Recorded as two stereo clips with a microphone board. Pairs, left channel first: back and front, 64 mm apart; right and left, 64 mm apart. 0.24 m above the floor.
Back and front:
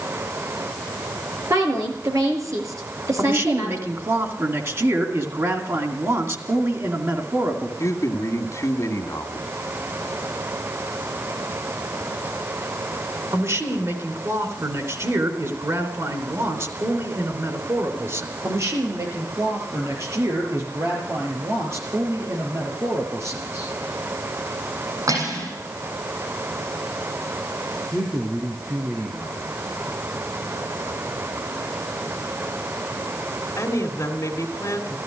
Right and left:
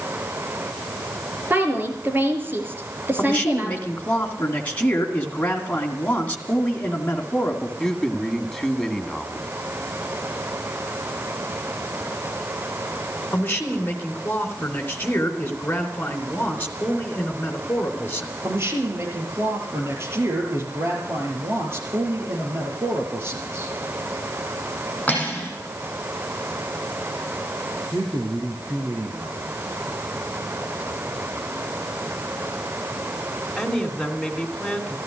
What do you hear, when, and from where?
1.5 s a woman speaking: 30° left, 4.5 m
3.2 s a man speaking: 30° right, 2.5 m
7.8 s a man speaking: 170° right, 1.9 m
13.3 s a man speaking: 30° right, 3 m
18.4 s a man speaking: 40° left, 5.5 m
25.1 s cutlery clinking: 25° right, 7.5 m
27.9 s a man speaking: 45° left, 4 m
33.6 s a woman speaking: 175° right, 2.5 m